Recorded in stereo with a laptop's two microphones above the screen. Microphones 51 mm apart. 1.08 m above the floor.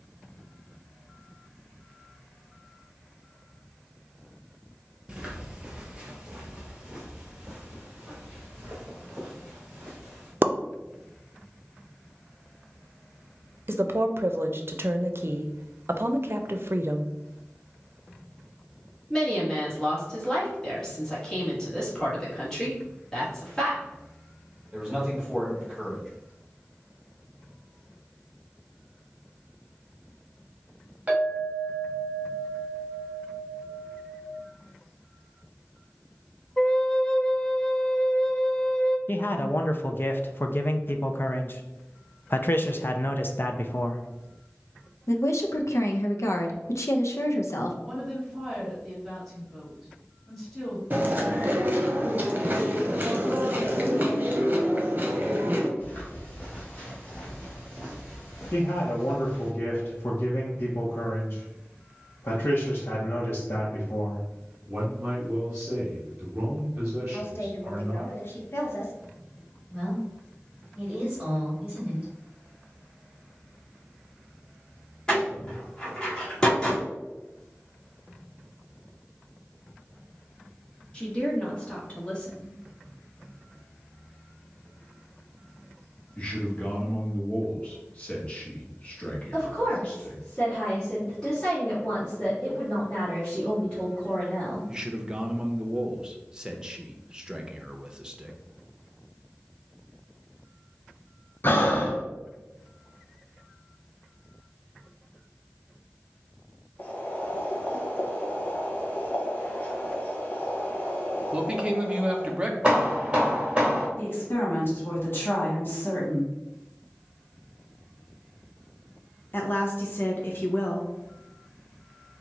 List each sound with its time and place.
5.1 s footsteps: 15° right (ahead or behind), 1.2 m; by 10.3 s 10° right (ahead or behind), 2.5 m
10.4 s a pop: 40° right (ahead or behind), 0.5 m
13.7 s a woman speaking: 55° right (ahead or behind), 0.6 m
19.1 s a woman speaking: 15° left (ahead or behind), 1.5 m
24.7 s a man speaking: 15° right (ahead or behind), 2 m
31.1 s a clink: 30° right (ahead or behind), 1.7 m
36.6 s a flute: 20° left (ahead or behind), 0.6 m
39.1 s a man speaking: 50° left (ahead or behind), 0.5 m
45.1 s a woman speaking: 80° left, 0.6 m
47.8 s a woman speaking: 5° right (ahead or behind), 1.5 m
50.9 s chewing: 40° right (ahead or behind), 0.9 m
55.8 s footsteps: 35° left (ahead or behind), 1.8 m; by 59.5 s 10° right (ahead or behind), 2.5 m
58.5 s a man speaking: 50° left (ahead or behind), 1.1 m
64.7 s a man speaking: 20° right (ahead or behind), 1.1 m
67.1 s a woman speaking: 50° left (ahead or behind), 1.1 m
69.7 s a woman speaking: 20° right (ahead or behind), 2 m
75.1 s a door slam: 15° left (ahead or behind), 1.6 m
80.9 s a woman speaking: 15° left (ahead or behind), 1.4 m
86.2 s a man speaking: 25° left (ahead or behind), 1.1 m
89.3 s a woman speaking: 10° left (ahead or behind), 1.7 m
94.7 s a man speaking: 15° right (ahead or behind), 0.8 m
101.4 s breathing: 45° left (ahead or behind), 0.8 m
106.8 s boiling: 30° left (ahead or behind), 0.7 m
111.3 s a man speaking: 25° right (ahead or behind), 0.6 m
112.6 s hammering: 25° right (ahead or behind), 1.3 m
114.0 s a woman speaking: 45° left (ahead or behind), 1.5 m
119.3 s a woman speaking: 45° left (ahead or behind), 0.5 m